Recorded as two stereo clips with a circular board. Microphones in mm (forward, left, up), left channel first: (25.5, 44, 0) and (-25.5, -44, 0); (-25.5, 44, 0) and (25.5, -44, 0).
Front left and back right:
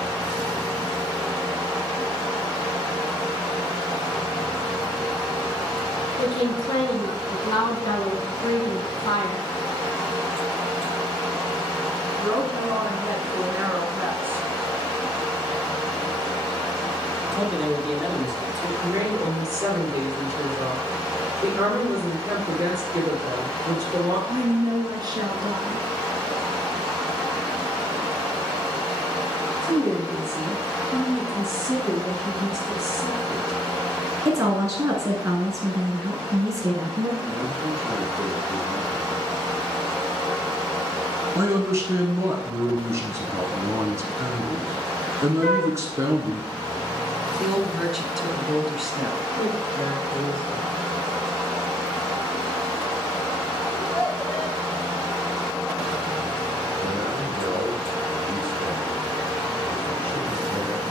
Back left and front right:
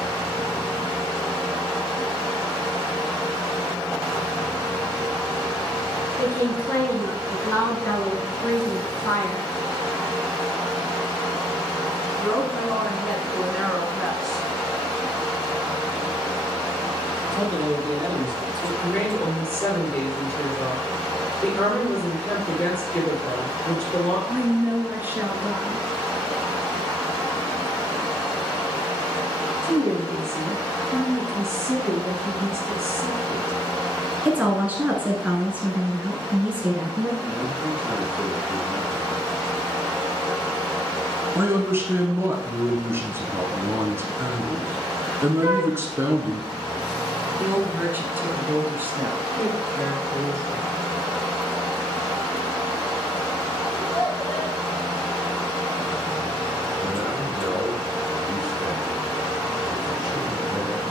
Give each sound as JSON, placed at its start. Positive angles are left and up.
{"t": 6.2, "sound": "a woman speaking", "azimuth_deg": 70, "distance_m": 1.6}
{"t": 12.2, "sound": "a woman speaking", "azimuth_deg": -155, "distance_m": 1.2}
{"t": 17.2, "sound": "a man speaking", "azimuth_deg": -35, "distance_m": 2.5}
{"t": 18.8, "sound": "a woman speaking", "azimuth_deg": -175, "distance_m": 2.5}
{"t": 24.3, "sound": "a woman speaking", "azimuth_deg": -120, "distance_m": 1.7}
{"t": 29.6, "sound": "a woman speaking", "azimuth_deg": -25, "distance_m": 2.0}
{"t": 34.2, "sound": "a woman speaking", "azimuth_deg": -125, "distance_m": 1.3}
{"t": 37.2, "sound": "a man speaking", "azimuth_deg": -130, "distance_m": 1.6}
{"t": 41.4, "sound": "a man speaking", "azimuth_deg": -100, "distance_m": 1.2}
{"t": 45.4, "sound": "a flute", "azimuth_deg": -25, "distance_m": 1.7}
{"t": 47.4, "sound": "a woman speaking", "azimuth_deg": -40, "distance_m": 1.5}
{"t": 49.4, "sound": "a man speaking", "azimuth_deg": 40, "distance_m": 2.5}
{"t": 53.7, "sound": "a child speaking", "azimuth_deg": 135, "distance_m": 3.0}
{"t": 56.8, "sound": "a man speaking", "azimuth_deg": -90, "distance_m": 2.5}